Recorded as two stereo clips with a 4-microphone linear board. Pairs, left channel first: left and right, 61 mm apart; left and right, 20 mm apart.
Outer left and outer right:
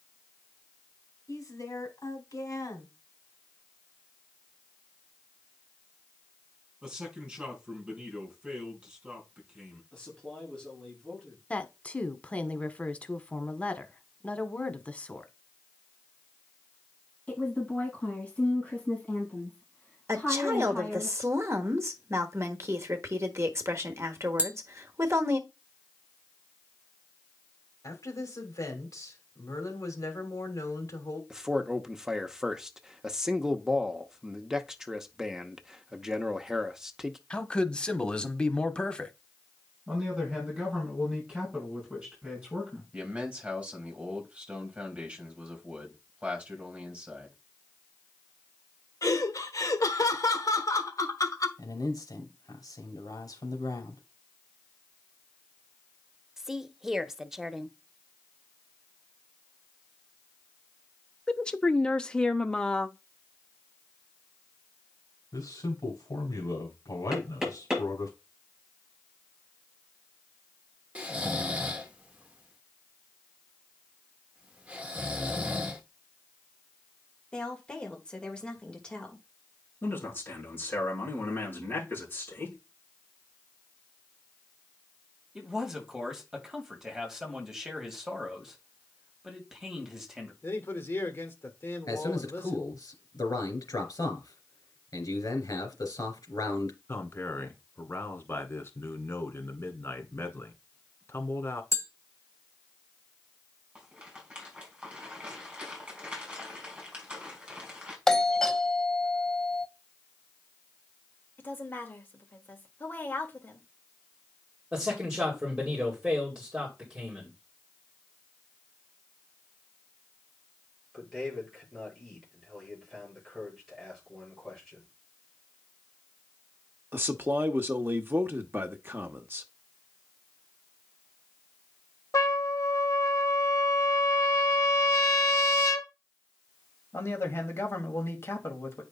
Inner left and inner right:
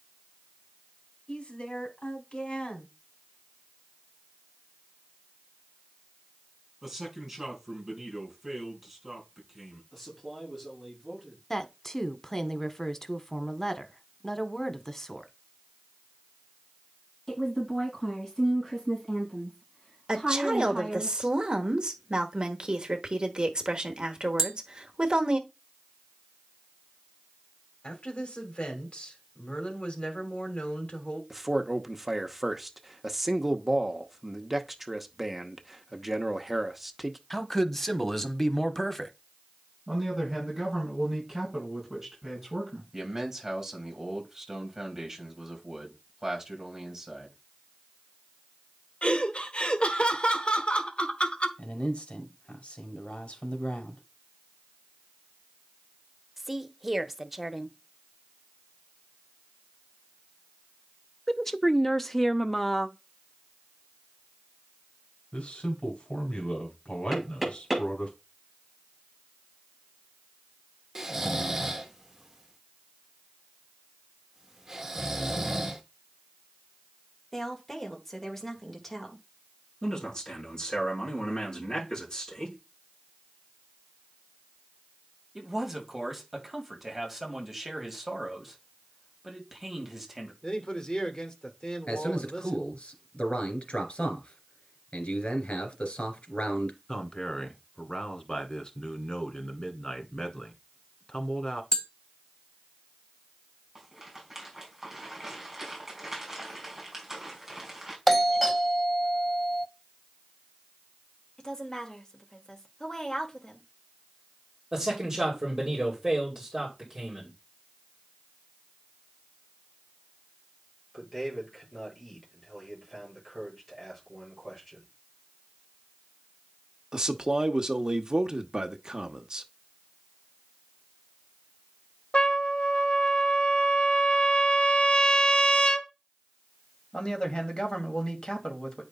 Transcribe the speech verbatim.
He's there again. A second shot from Benito failed to stop the cane. A supply was only voted. That, too, plainly refers to a former letter. Not a word of the sort. It was the boy choir singing Christmas anthems. A higher child of the slums, Malcolm and Keith repeated the expression afterwards, with only... After this event, Merlin was never more known to hope... The fort opened fire first, a single ball from the dexterous band of General Harris taking... How could symbolism be more perfect? On the other hand, the government will need capital with which to pay its workmen. The immense house on the old stone foundations was of wood, plastered only inside. In an instant, I seemed to rise from the ground. See here, said Sheridan. Didn't you bring Nurse here, Mama? This simple formula of politeness brought us... They all failed, so there was nothing to tell. One does not stand on ceremony when a man's neck is at stake. It was, of course, a comfort to have someone to share his sorrows, but it pained his tender... Then he put his ear against the thin wall. As soon as it listened. Cools, the rind drops off, and you then have the soft, round... Tom Perry, aroused by this new note in the midnight medley, tumbled out... It doesn't matter, said the princess. Away, out with him. A second shot from Benito failed to stop the cayman. But David could not eat until he had found the courage to ask one question. A supply was only voted by the Commons. On the other hand, the government will need capital with which...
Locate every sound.
1.3 s a woman speaking: 60° left (ahead or behind), 2 m
6.8 s a man speaking: 15° right (ahead or behind), 4.5 m
9.9 s a man speaking: 10° left (ahead or behind), 6.5 m
11.5 s a woman speaking: 20° left (ahead or behind), 0.9 m
17.3 s a woman speaking: 20° left (ahead or behind), 4 m
20.1 s a woman speaking: 45° right (ahead or behind), 1.3 m
24.4 s tapping: 20° right (ahead or behind), 1.0 m
27.8 s a woman speaking: 60° left (ahead or behind), 3 m
31.3 s a man speaking: 10° right (ahead or behind), 0.8 m
37.3 s a man speaking: 15° left (ahead or behind), 0.9 m
39.9 s a man speaking: 10° right (ahead or behind), 5 m
42.9 s a man speaking: 15° right (ahead or behind), 3 m
49.0 s laughter: 60° left (ahead or behind), 1.2 m
51.6 s a man speaking: 70° left (ahead or behind), 2.5 m
56.4 s a woman speaking: 5° right (ahead or behind), 0.8 m
61.3 s a woman speaking: 15° left (ahead or behind), 0.7 m
65.3 s a man speaking: 65° left (ahead or behind), 3 m
67.1 s knocking: 10° right (ahead or behind), 6 m
71.0 s snoring: 20° right (ahead or behind), 1.2 m
77.3 s a woman speaking: 15° left (ahead or behind), 2 m
79.8 s a man speaking: 30° left (ahead or behind), 5.5 m
85.3 s a man speaking: 10° right (ahead or behind), 2 m
90.4 s a man speaking: 40° left (ahead or behind), 1.6 m
91.9 s a man speaking: 70° left (ahead or behind), 3 m
96.9 s a man speaking: 40° left (ahead or behind), 1.8 m
101.7 s tapping: 45° left (ahead or behind), 1.7 m
103.8 s a rattle: 15° right (ahead or behind), 3.5 m
108.1 s a doorbell: 5° left (ahead or behind), 1.2 m
111.4 s a woman speaking: 30° left (ahead or behind), 2 m
114.7 s a man speaking: 10° right (ahead or behind), 2.5 m
120.9 s a man speaking: centre (ahead or behind), 8 m
126.9 s a man speaking: 35° right (ahead or behind), 0.8 m
132.1 s a trumpet: 60° left (ahead or behind), 0.9 m
136.9 s a man speaking: 40° left (ahead or behind), 2.5 m